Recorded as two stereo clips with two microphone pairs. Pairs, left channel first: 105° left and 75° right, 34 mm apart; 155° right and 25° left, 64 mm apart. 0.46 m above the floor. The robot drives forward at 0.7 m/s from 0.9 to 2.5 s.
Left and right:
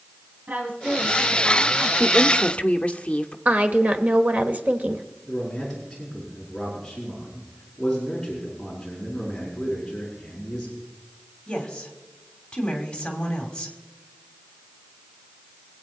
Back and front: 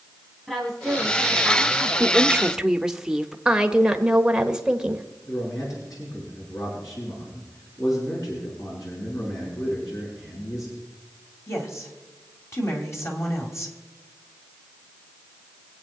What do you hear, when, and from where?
0.5 s a woman speaking: 65° right, 3.5 m; by 1.9 s 80° right, 3.5 m
2.0 s a woman speaking: 60° left, 0.8 m; by 3.4 s 105° left, 0.8 m
3.5 s a woman speaking: 50° right, 1.4 m
5.3 s a man speaking: 175° right, 5 m
11.5 s a woman speaking: 165° left, 2.5 m